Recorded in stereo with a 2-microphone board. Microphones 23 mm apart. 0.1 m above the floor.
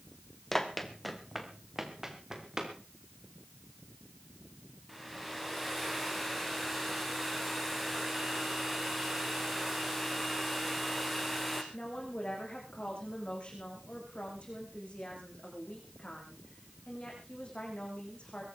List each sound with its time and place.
0.5 s running footsteps: 15° left (ahead or behind), 2.5 m; by 2.7 s 25° right (ahead or behind), 4 m
4.9 s a hair dryer: 5° right (ahead or behind), 2.5 m
11.7 s a woman speaking: 50° left (ahead or behind), 8 m